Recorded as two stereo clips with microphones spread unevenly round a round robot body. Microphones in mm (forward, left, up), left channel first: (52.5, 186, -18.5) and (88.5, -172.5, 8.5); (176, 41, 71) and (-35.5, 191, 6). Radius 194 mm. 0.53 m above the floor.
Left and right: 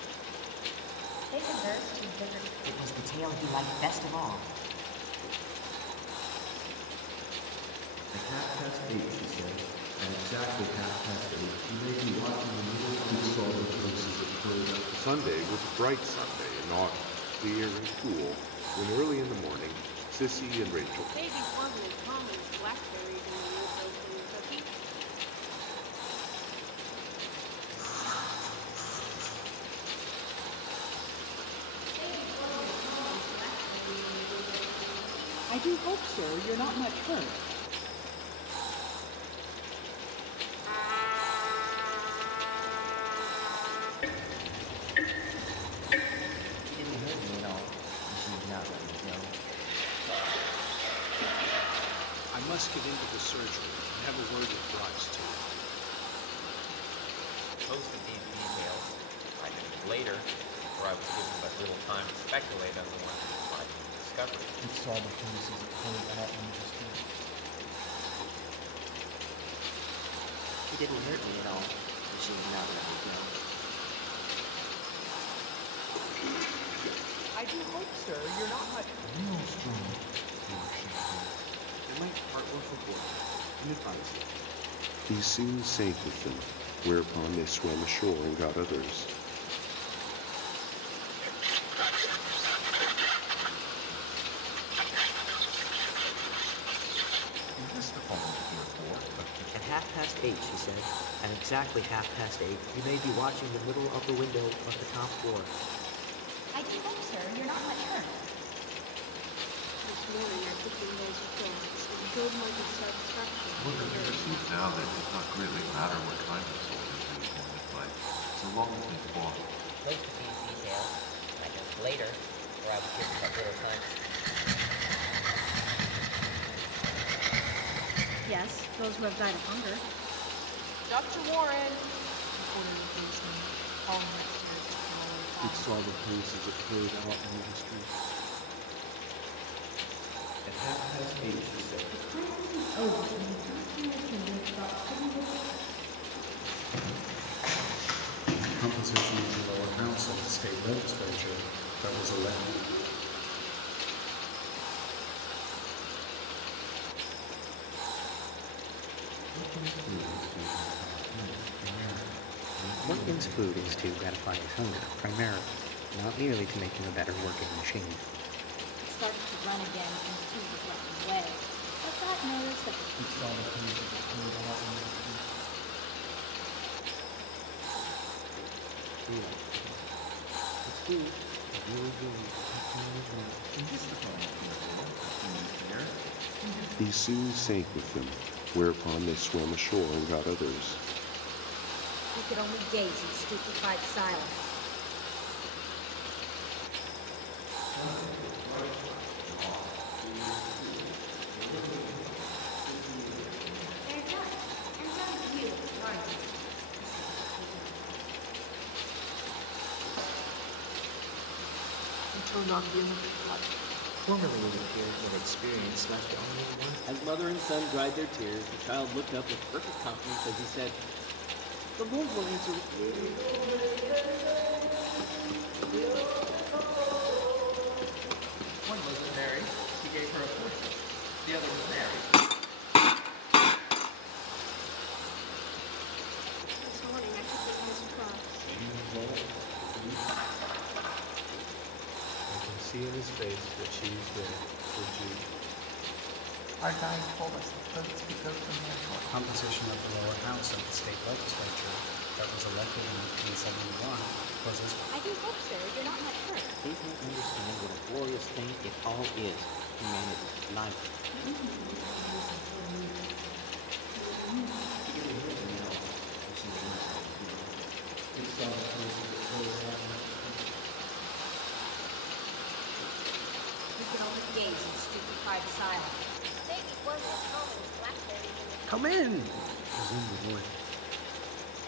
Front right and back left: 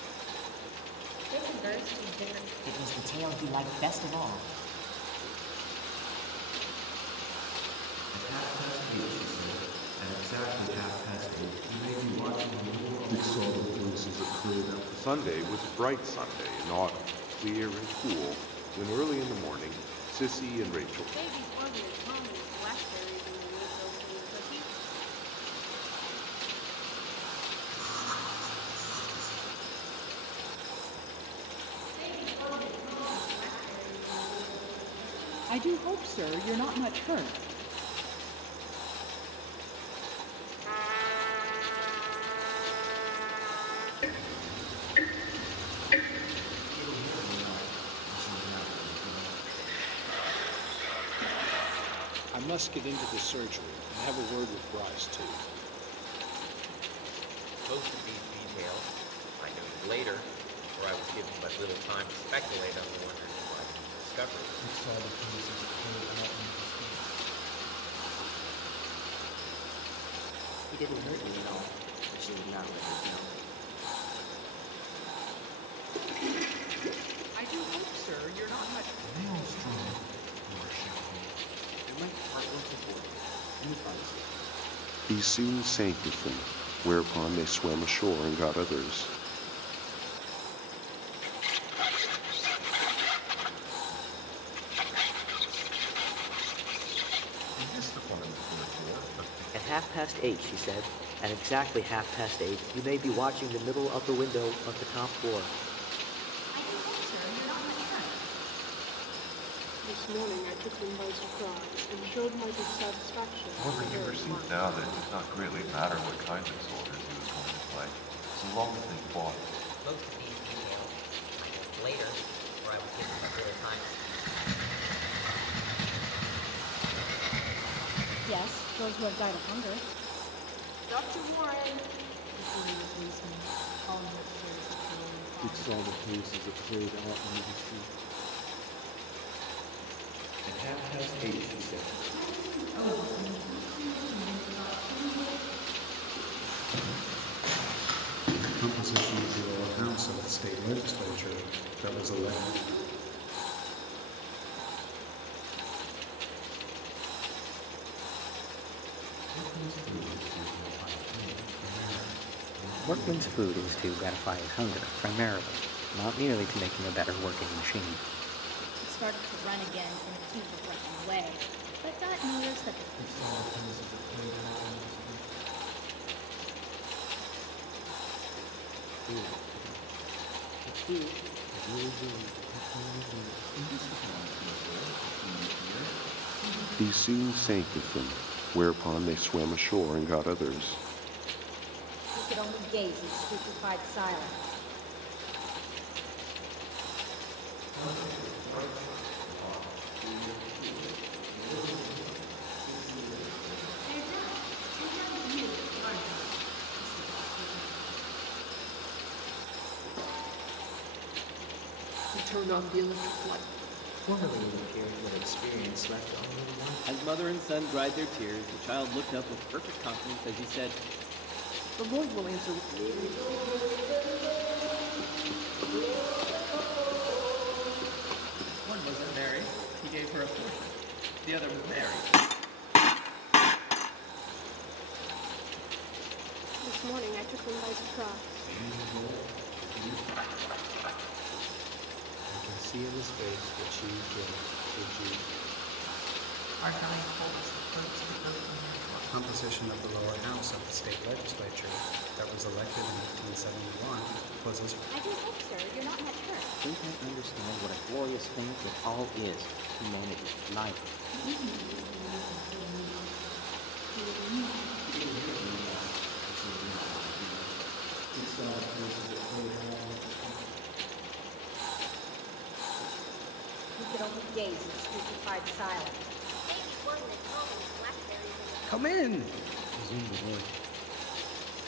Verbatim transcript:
It was the tale he liked best of all. It's half past eight, she said. At exactly half past eight, you may be watching a little... We saw the voices of Clodagh. Sunday was a bright Sunday in autumn, clear and cool, when early in the morning, Sissy and Rachel... The day before we had promised blackberries in the woods opening cookies. I do hope, sir, you're not much hurt. I must get into the surgery. I have a word with Bryce, too. I posted these details. I knew them later, for I was given but little time to speculate on the wonders of Bryce's discovery. We saw the faces of Clodagh and his group. He didn't hurt me at all, as you now let me know. I do hope, sir, you're not much bruised, Drew. I might part with the boy. Let me find some. He soon sank with them, whereupon they swam ashore and got others. At half past eight, she said. At exactly half past eight, you may be watching the middle upper window of the top floor. I do hope, sir, you're not much hurt. This morning I took them by surprise and showed my dissatisfaction. One can perceive now that it does not greatly matter what kinds of soldiers you have come to fight, so long as they fought. Most of these details I know later, for I was given but little time. Yes, those who have died of hunger. Doctor Warren! Calling upstairs to Carol and Tom. It saw the faces of Clodagh and the street. At half past eight, she said. The composition of the lower house of the state legislature that was elected. Workman's food is to gratify his hunger, primarily, not merely to make him a better working machine. It started to run again in a too-reflective way, but Dot noticed that the... It saw the faces of Clodagh and the street. It's true, I really believe that this is all he soon sank with them, whereupon they swam ashore and got others. He could only gaze in stupefied silence. They're done, and done beautifully, aren't they? He turned on the electric light. Formerly, the joyful experience left only one. As mother and son dried their tears, the child looked up with perfect confidence as he said, "The Lord will answer." One wasn't married, he gave her a portion. The other was married. This morning I took them by surprise. I can see in his face that she is dead, said Jude. Our guide told us the coats could go from there. Composition of the lower house of the state legislature that was elected in eighteen seventy-one was as... I do hope, sir, you're not much hurt. We don't understand what a glorious thing it all is. Humanity, life. He didn't hurt me at all, as you would not let me know. It saw the faces of Clodagh and the street. He could only gaze in stupefied silence. The day before we had promised blackberries in the... Come in! Resumed the voice.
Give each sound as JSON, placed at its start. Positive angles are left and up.
{"t": 1.3, "sound": "a woman speaking", "azimuth_deg": 105, "distance_m": 3.0}
{"t": 2.7, "sound": "a man speaking", "azimuth_deg": 80, "distance_m": 3.0}
{"t": 8.1, "sound": "a man speaking", "azimuth_deg": 180, "distance_m": 6.0}
{"t": 13.1, "sound": "a man speaking", "azimuth_deg": 70, "distance_m": 4.5}
{"t": 14.9, "sound": "a man speaking", "azimuth_deg": -140, "distance_m": 1.1}
{"t": 21.1, "sound": "a woman speaking", "azimuth_deg": -65, "distance_m": 1.2}
{"t": 27.7, "sound": "writing", "azimuth_deg": 120, "distance_m": 8.0}
{"t": 32.0, "sound": "a woman speaking", "azimuth_deg": 155, "distance_m": 9.5}
{"t": 35.5, "sound": "a woman speaking", "azimuth_deg": 155, "distance_m": 1.1}
{"t": 40.6, "sound": "a trumpet", "azimuth_deg": 145, "distance_m": 2.0}
{"t": 44.0, "sound": "ticking", "azimuth_deg": 40, "distance_m": 6.5}
{"t": 46.7, "sound": "a man speaking", "azimuth_deg": 180, "distance_m": 3.5}
{"t": 49.5, "sound": "a squeak", "azimuth_deg": -160, "distance_m": 7.0}
{"t": 52.3, "sound": "a man speaking", "azimuth_deg": 105, "distance_m": 1.1}
{"t": 57.7, "sound": "a man speaking", "azimuth_deg": 110, "distance_m": 2.0}
{"t": 64.6, "sound": "a man speaking", "azimuth_deg": -5, "distance_m": 2.5}
{"t": 70.7, "sound": "a man speaking", "azimuth_deg": -70, "distance_m": 1.5}
{"t": 76.0, "sound": "a toilet flushing", "azimuth_deg": 110, "distance_m": 2.0}
{"t": 77.3, "sound": "a woman speaking", "azimuth_deg": 180, "distance_m": 1.5}
{"t": 79.0, "sound": "a man speaking", "azimuth_deg": 170, "distance_m": 3.5}
{"t": 81.9, "sound": "a man speaking", "azimuth_deg": -55, "distance_m": 1.3}
{"t": 85.1, "sound": "a man speaking", "azimuth_deg": 75, "distance_m": 0.9}
{"t": 91.2, "sound": "a squeak", "azimuth_deg": -30, "distance_m": 1.3}
{"t": 97.6, "sound": "a man speaking", "azimuth_deg": 130, "distance_m": 2.5}
{"t": 99.5, "sound": "a man speaking", "azimuth_deg": 70, "distance_m": 1.5}
{"t": 106.5, "sound": "a woman speaking", "azimuth_deg": -160, "distance_m": 3.0}
{"t": 109.8, "sound": "a woman speaking", "azimuth_deg": 40, "distance_m": 1.8}
{"t": 113.6, "sound": "a man speaking", "azimuth_deg": 55, "distance_m": 4.0}
{"t": 119.8, "sound": "a man speaking", "azimuth_deg": -15, "distance_m": 2.0}
{"t": 123.0, "sound": "breathing", "azimuth_deg": -130, "distance_m": 4.0}
{"t": 128.3, "sound": "a woman speaking", "azimuth_deg": -110, "distance_m": 0.7}
{"t": 130.9, "sound": "a woman speaking", "azimuth_deg": -85, "distance_m": 1.7}
{"t": 135.4, "sound": "a man speaking", "azimuth_deg": -95, "distance_m": 0.8}
{"t": 140.5, "sound": "a man speaking", "azimuth_deg": 90, "distance_m": 9.5}
{"t": 141.9, "sound": "a woman speaking", "azimuth_deg": 180, "distance_m": 6.0}
{"t": 146.1, "sound": "footsteps", "azimuth_deg": 80, "distance_m": 10.0}
{"t": 148.6, "sound": "a man speaking", "azimuth_deg": 75, "distance_m": 6.5}
{"t": 152.4, "sound": "a child speaking", "azimuth_deg": 145, "distance_m": 3.0}
{"t": 159.3, "sound": "a man speaking", "azimuth_deg": 165, "distance_m": 5.0}
{"t": 162.9, "sound": "a man speaking", "azimuth_deg": 60, "distance_m": 0.9}
{"t": 168.8, "sound": "a woman speaking", "azimuth_deg": 160, "distance_m": 1.0}
{"t": 173.0, "sound": "a man speaking", "azimuth_deg": -165, "distance_m": 3.5}
{"t": 179.1, "sound": "a man speaking", "azimuth_deg": -85, "distance_m": 0.8}
{"t": 183.6, "sound": "a man speaking", "azimuth_deg": -145, "distance_m": 5.0}
{"t": 186.8, "sound": "a man speaking", "azimuth_deg": 110, "distance_m": 0.6}
{"t": 192.2, "sound": "a woman speaking", "azimuth_deg": -150, "distance_m": 1.3}
{"t": 197.6, "sound": "a man speaking", "azimuth_deg": 140, "distance_m": 9.0}
{"t": 203.8, "sound": "a woman speaking", "azimuth_deg": 95, "distance_m": 6.5}
{"t": 210.0, "sound": "a snare drum", "azimuth_deg": -135, "distance_m": 5.5}
{"t": 212.1, "sound": "a woman speaking", "azimuth_deg": 120, "distance_m": 1.5}
{"t": 214.1, "sound": "a man speaking", "azimuth_deg": -60, "distance_m": 1.4}
{"t": 216.9, "sound": "a man speaking", "azimuth_deg": -160, "distance_m": 0.9}
{"t": 222.7, "sound": "laughter", "azimuth_deg": -145, "distance_m": 1.3}
{"t": 228.7, "sound": "a woman speaking", "azimuth_deg": 90, "distance_m": 3.5}
{"t": 232.1, "sound": "breaking glass", "azimuth_deg": 20, "distance_m": 0.7}
{"t": 236.6, "sound": "a woman speaking", "azimuth_deg": 80, "distance_m": 1.9}
{"t": 238.3, "sound": "a man speaking", "azimuth_deg": -160, "distance_m": 9.0}
{"t": 240.1, "sound": "knocking", "azimuth_deg": -150, "distance_m": 10.0}
{"t": 242.3, "sound": "a man speaking", "azimuth_deg": 180, "distance_m": 1.4}
{"t": 246.6, "sound": "a woman speaking", "azimuth_deg": 180, "distance_m": 3.0}
{"t": 249.1, "sound": "a man speaking", "azimuth_deg": 130, "distance_m": 2.5}
{"t": 254.9, "sound": "a woman speaking", "azimuth_deg": -160, "distance_m": 1.3}
{"t": 256.6, "sound": "a man speaking", "azimuth_deg": 50, "distance_m": 1.1}
{"t": 261.1, "sound": "a woman speaking", "azimuth_deg": 70, "distance_m": 6.5}
{"t": 264.9, "sound": "a man speaking", "azimuth_deg": 95, "distance_m": 6.5}
{"t": 268.1, "sound": "a man speaking", "azimuth_deg": 90, "distance_m": 9.5}
{"t": 273.8, "sound": "a woman speaking", "azimuth_deg": -135, "distance_m": 1.8}
{"t": 276.5, "sound": "a woman speaking", "azimuth_deg": 110, "distance_m": 2.0}
{"t": 278.7, "sound": "a man speaking", "azimuth_deg": -80, "distance_m": 0.9}